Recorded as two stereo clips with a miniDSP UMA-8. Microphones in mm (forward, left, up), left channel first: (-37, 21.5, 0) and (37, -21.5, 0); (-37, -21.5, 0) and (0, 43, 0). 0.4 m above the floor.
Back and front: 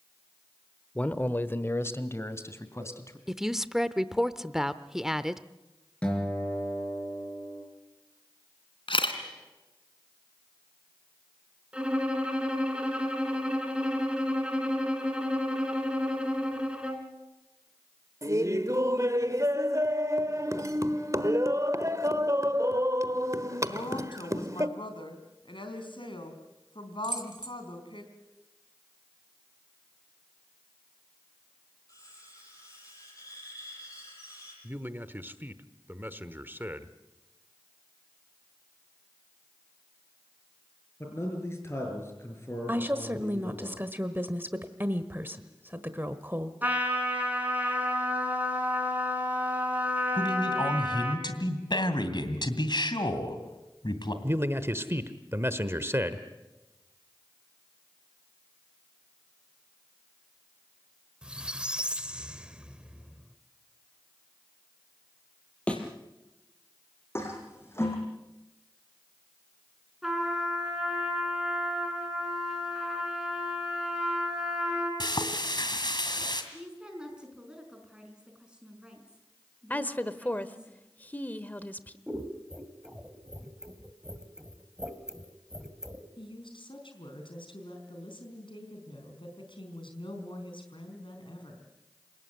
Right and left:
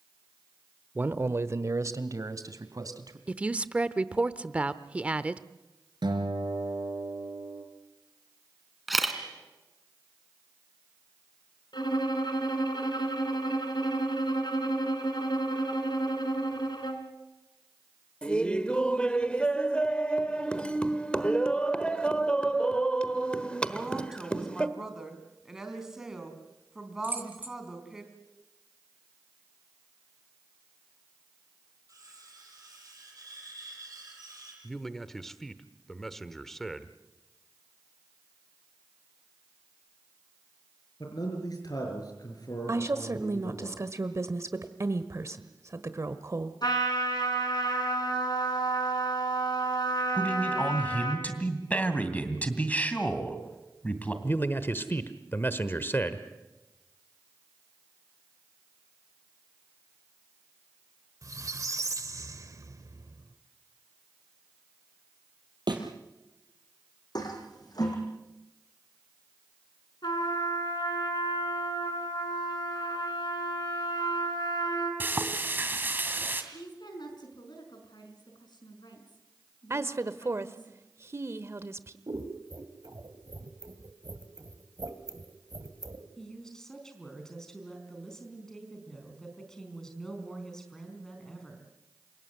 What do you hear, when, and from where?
0.9 s a man speaking: 90° left, 0.9 m; by 3.2 s 95° left, 3 m
3.3 s a woman speaking: 45° left, 0.8 m
6.0 s a guitar: 70° left, 4.5 m
8.9 s a camera shutter: 150° left, 2.5 m
11.7 s a violin: 110° right, 2.5 m
18.2 s laughter: 50° right, 1.3 m
23.7 s a woman speaking: 145° left, 3.5 m
27.0 s keys jangling: 5° right, 3 m
31.9 s cutlery clinking: 100° left, 8 m
34.6 s a man speaking: 40° right, 1.1 m
41.0 s a man speaking: 150° right, 6 m
42.7 s a woman speaking: 30° left, 1.2 m
46.6 s a trumpet: 100° right, 5 m
50.1 s a man speaking: 170° left, 2.5 m
54.2 s a man speaking: 75° right, 1.1 m
61.2 s a squeak: 45° left, 1.0 m
65.7 s a thud: 70° left, 3.5 m
67.2 s a toilet flushing: 150° right, 4.5 m
70.0 s a trumpet: 115° right, 5 m
75.0 s frying: 125° left, 2.5 m
76.5 s a woman speaking: 110° right, 5 m
79.7 s a woman speaking: 90° left, 1.2 m
82.1 s scissors: 50° left, 2.5 m
86.2 s a woman speaking: 160° left, 4.5 m